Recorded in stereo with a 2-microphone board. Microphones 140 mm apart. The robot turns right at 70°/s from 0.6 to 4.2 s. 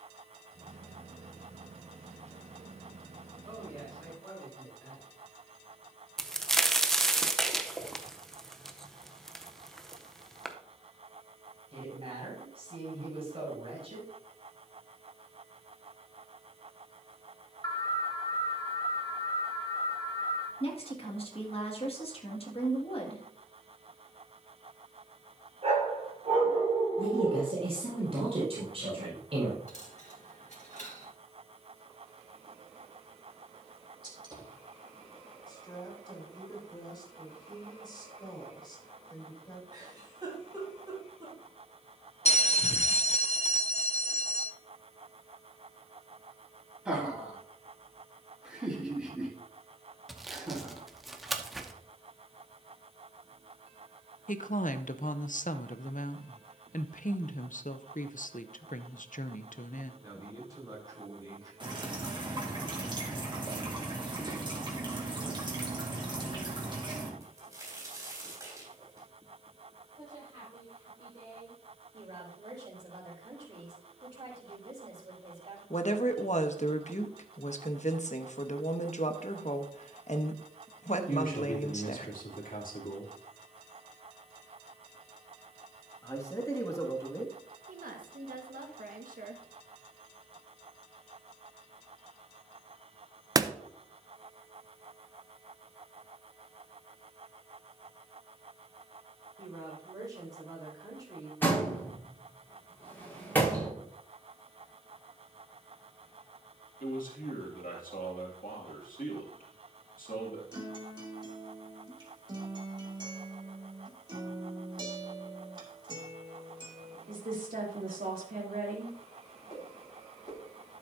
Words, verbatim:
Did it matter, seeing he was so wretched? Next it comes to be Lazarus' turn to bring the wood. Lady Augusta is so indulgent to her children. Anyway. Strapped on either breast were human skulls and dependent. He climbed upon the summit of the mountain and pained himself grievously to bring his journey to an end. Now the intellectual Such a happy, happy day. He robbed merchants of other countries who tried to do business with his government. Whatever it was, the rebuke was convincing, for the woman dropped her hoe and went mumbling instead. Mistress of the castle. I said that he was able to do it. He must, and does love her, I'm sure. He robbed merchants of other countries. It was here that I saw that father seal it, so that... Is this stuff in the saucepan ready?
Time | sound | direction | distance
3.4 | a man speaking | 35° right | 5 m
6.2 | a crack | centre (ahead or behind) | 0.8 m
11.7 | a woman speaking | 45° right (ahead or behind) | 6.5 m
17.6 | an alarm | 30° left (ahead or behind) | 1.3 m
20.6 | a woman speaking | 45° left (ahead or behind) | 2 m
25.6 | a dog barking | 45° right (ahead or behind) | 6 m
27.0 | a woman speaking | 45° right (ahead or behind) | 5 m
29.7 | a dropped coin | 60° left (ahead or behind) | 2.5 m
34.0 | a gunshot | 30° right (ahead or behind) | 3 m
35.5 | a woman speaking | 30° left (ahead or behind) | 4.5 m
39.7 | a giggle | 30° right (ahead or behind) | 4 m
42.2 | a bell | 50° left (ahead or behind) | 0.6 m
46.9 | laughter | 10° right (ahead or behind) | 3 m
50.1 | sawing | centre (ahead or behind) | 1.0 m
54.3 | a woman speaking | 65° left (ahead or behind) | 0.6 m
60.0 | a man speaking | 25° right (ahead or behind) | 6 m
61.6 | dripping | 35° right (ahead or behind) | 2.5 m
67.2 | a crack | 25° right (ahead or behind) | 3.5 m
69.9 | a woman speaking | 30° right (ahead or behind) | 5.5 m
71.9 | a woman speaking | 45° right (ahead or behind) | 4 m
75.7 | a woman speaking | 55° left (ahead or behind) | 1.0 m
81.1 | a man speaking | 75° left (ahead or behind) | 2.5 m
86.0 | a man speaking | 25° left (ahead or behind) | 2 m
87.7 | a woman speaking | 80° right | 1.5 m
93.3 | a door slam | 25° right (ahead or behind) | 0.6 m
99.4 | a woman speaking | 25° right (ahead or behind) | 5 m
101.4 | a door slam | 15° left (ahead or behind) | 4.5 m
106.8 | a man speaking | 80° left | 2 m
110.5 | a guitar | 30° right (ahead or behind) | 2.5 m
117.1 | a woman speaking | 80° right | 3.5 m
119.5 | a whoosh | 30° left (ahead or behind) | 3 m